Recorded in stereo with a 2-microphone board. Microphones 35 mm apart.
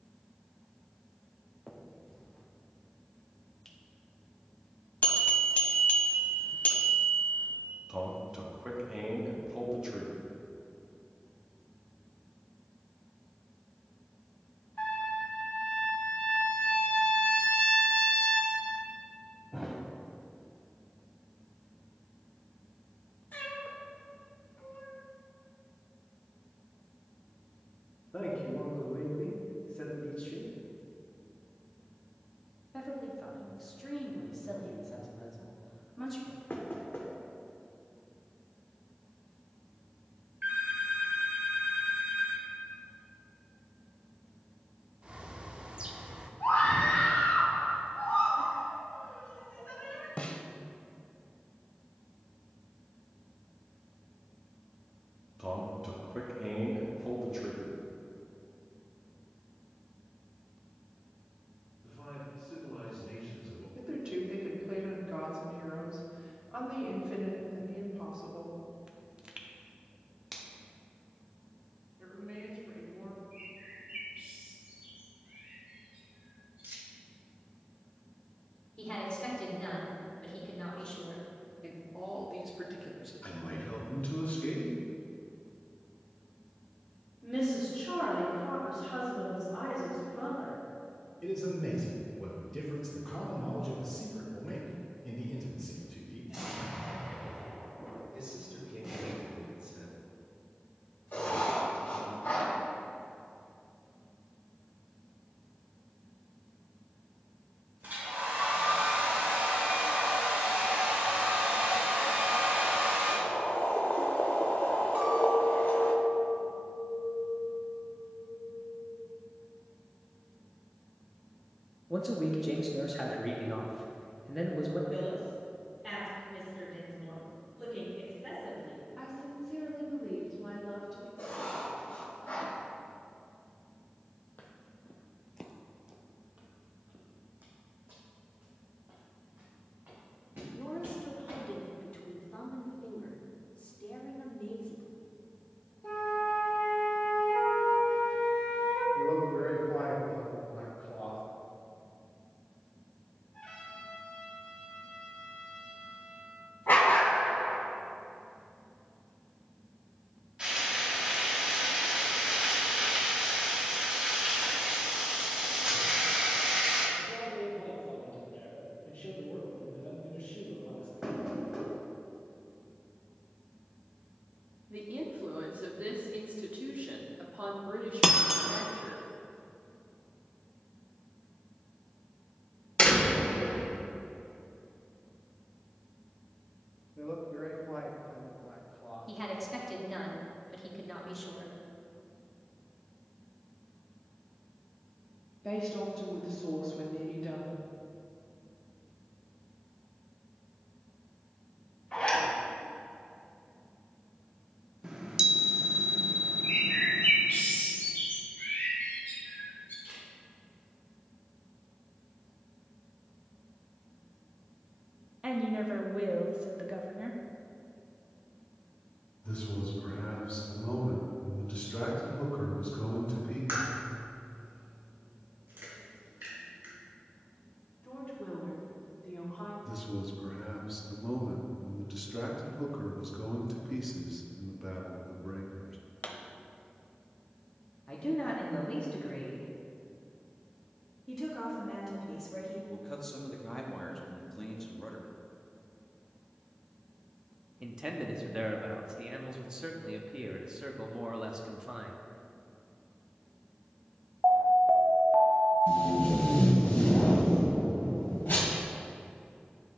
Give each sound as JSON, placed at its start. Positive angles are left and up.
{"t": 1.7, "sound": "a finger snap", "side_deg": 10, "distance_m": 0.8}
{"t": 5.0, "sound": "a bell", "side_deg": 50, "distance_m": 1.1}
{"t": 7.9, "sound": "a man speaking", "side_deg": -20, "distance_m": 1.0}
{"t": 14.8, "sound": "a trumpet", "side_deg": 40, "distance_m": 1.0}
{"t": 19.5, "sound": "a thud", "side_deg": 0, "distance_m": 0.8}
{"t": 23.3, "sound": "a cat meowing", "side_deg": 55, "distance_m": 0.8}
{"t": 28.1, "sound": "a man speaking", "side_deg": 40, "distance_m": 1.5}
{"t": 32.7, "sound": "a woman speaking", "side_deg": 5, "distance_m": 1.1}
{"t": 36.5, "sound": "knocking", "side_deg": 65, "distance_m": 1.1}
{"t": 40.4, "sound": "a phone ringing", "side_deg": -60, "distance_m": 1.5}
{"t": 45.0, "sound": "a bird", "side_deg": -35, "distance_m": 0.5}
{"t": 46.4, "sound": "a scream", "side_deg": 70, "distance_m": 2.0}
{"t": 50.2, "sound": "a snare drum", "side_deg": 35, "distance_m": 0.5}
{"t": 55.4, "sound": "a man speaking", "side_deg": -10, "distance_m": 0.8}
{"t": 61.8, "sound": "a man speaking", "side_deg": 5, "distance_m": 1.7}
{"t": 63.8, "sound": "a woman speaking", "side_deg": -25, "distance_m": 1.5}
{"t": 68.9, "sound": "a pop", "side_deg": -25, "distance_m": 0.7}
{"t": 70.3, "sound": "a finger snap", "side_deg": 0, "distance_m": 0.9}
{"t": 72.0, "sound": "a woman speaking", "side_deg": -35, "distance_m": 1.8}
{"t": 73.3, "sound": "a bird", "side_deg": -45, "distance_m": 1.6}
{"t": 76.6, "sound": "a dropped coin", "side_deg": -85, "distance_m": 0.8}
{"t": 78.8, "sound": "a woman speaking", "side_deg": 30, "distance_m": 2.0}
{"t": 81.6, "sound": "a man speaking", "side_deg": -5, "distance_m": 0.8}
{"t": 83.2, "sound": "a man speaking", "side_deg": 45, "distance_m": 1.2}
{"t": 87.2, "sound": "a woman speaking", "side_deg": -15, "distance_m": 1.7}
{"t": 91.2, "sound": "a man speaking", "side_deg": 5, "distance_m": 1.7}
{"t": 96.3, "sound": "an explosion", "side_deg": -15, "distance_m": 1.6}
{"t": 98.1, "sound": "a man speaking", "side_deg": -30, "distance_m": 2.5}
{"t": 101.1, "sound": "writing", "side_deg": 60, "distance_m": 2.0}
{"t": 107.8, "sound": "a hair dryer", "side_deg": -70, "distance_m": 2.0}
{"t": 113.1, "sound": "boiling", "side_deg": 55, "distance_m": 0.7}
{"t": 115.0, "sound": "a clink", "side_deg": -35, "distance_m": 1.2}
{"t": 121.9, "sound": "a man speaking", "side_deg": -5, "distance_m": 0.6}
{"t": 124.9, "sound": "a woman speaking", "side_deg": -10, "distance_m": 1.9}
{"t": 129.0, "sound": "a woman speaking", "side_deg": 5, "distance_m": 1.5}
{"t": 131.2, "sound": "writing", "side_deg": 60, "distance_m": 2.0}
{"t": 134.4, "sound": "footsteps", "side_deg": 60, "distance_m": 1.2}
{"t": 140.5, "sound": "a woman speaking", "side_deg": 40, "distance_m": 1.2}
{"t": 145.8, "sound": "a flute", "side_deg": 30, "distance_m": 1.6}
{"t": 148.9, "sound": "a man speaking", "side_deg": 50, "distance_m": 2.5}
{"t": 153.3, "sound": "a trumpet", "side_deg": 30, "distance_m": 2.5}
{"t": 156.7, "sound": "a dog barking", "side_deg": 60, "distance_m": 1.4}
{"t": 160.4, "sound": "frying", "side_deg": -30, "distance_m": 1.6}
{"t": 167.0, "sound": "a man speaking", "side_deg": 60, "distance_m": 1.5}
{"t": 171.0, "sound": "knocking", "side_deg": -15, "distance_m": 2.0}
{"t": 174.7, "sound": "a woman speaking", "side_deg": -50, "distance_m": 1.0}
{"t": 178.0, "sound": "breaking glass", "side_deg": -10, "distance_m": 0.7}
{"t": 182.8, "sound": "a door slam", "side_deg": 35, "distance_m": 1.6}
{"t": 187.0, "sound": "a man speaking", "side_deg": 0, "distance_m": 1.0}
{"t": 189.1, "sound": "a woman speaking", "side_deg": 0, "distance_m": 0.9}
{"t": 195.4, "sound": "a woman speaking", "side_deg": 15, "distance_m": 0.8}
{"t": 201.9, "sound": "a zipper", "side_deg": 30, "distance_m": 1.8}
{"t": 204.8, "sound": "a chime", "side_deg": -25, "distance_m": 0.6}
{"t": 206.4, "sound": "a bird", "side_deg": 70, "distance_m": 1.3}
{"t": 209.8, "sound": "a camera shutter", "side_deg": -45, "distance_m": 1.9}
{"t": 215.2, "sound": "a woman speaking", "side_deg": -30, "distance_m": 0.7}
{"t": 219.2, "sound": "a man speaking", "side_deg": 40, "distance_m": 2.5}
{"t": 223.5, "sound": "a crack", "side_deg": -75, "distance_m": 1.9}
{"t": 227.8, "sound": "a woman speaking", "side_deg": 50, "distance_m": 1.5}
{"t": 229.6, "sound": "a man speaking", "side_deg": -5, "distance_m": 1.0}
{"t": 236.0, "sound": "a pop", "side_deg": 45, "distance_m": 0.6}
{"t": 237.9, "sound": "a man speaking", "side_deg": 30, "distance_m": 0.8}
{"t": 241.1, "sound": "a woman speaking", "side_deg": 5, "distance_m": 1.1}
{"t": 242.7, "sound": "a man speaking", "side_deg": 10, "distance_m": 0.7}
{"t": 247.6, "sound": "a man speaking", "side_deg": -20, "distance_m": 0.6}
{"t": 254.2, "sound": "an alarm", "side_deg": -60, "distance_m": 0.7}
{"t": 255.7, "sound": "tape being pulled", "side_deg": 65, "distance_m": 2.0}